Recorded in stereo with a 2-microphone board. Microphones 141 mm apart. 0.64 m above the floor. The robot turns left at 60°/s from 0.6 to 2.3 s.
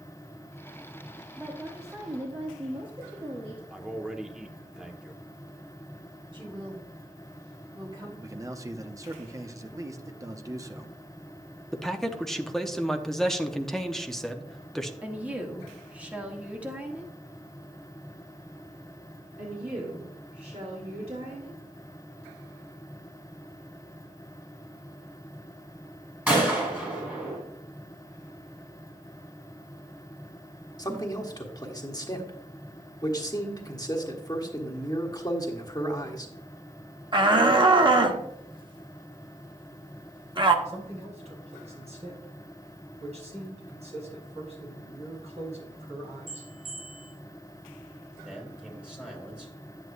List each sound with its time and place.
1.4 s a woman speaking: 5° right, 1.1 m; by 3.6 s 60° right, 1.1 m
3.7 s a man speaking: 5° right (ahead or behind), 1.0 m
6.3 s a woman speaking: 35° right (ahead or behind), 5.5 m
8.2 s a man speaking: 25° right (ahead or behind), 0.7 m
11.7 s a man speaking: centre (ahead or behind), 0.7 m
15.0 s a woman speaking: 10° right (ahead or behind), 1.1 m
19.4 s a woman speaking: 45° right (ahead or behind), 1.6 m
26.3 s a gunshot: 15° right (ahead or behind), 5 m
30.8 s a man speaking: 30° left (ahead or behind), 1.3 m
37.1 s a shout: 35° right (ahead or behind), 1.1 m
40.6 s a man speaking: 50° right (ahead or behind), 5 m
46.3 s a bell: 75° right (ahead or behind), 2.5 m
48.2 s a man speaking: 5° right (ahead or behind), 3 m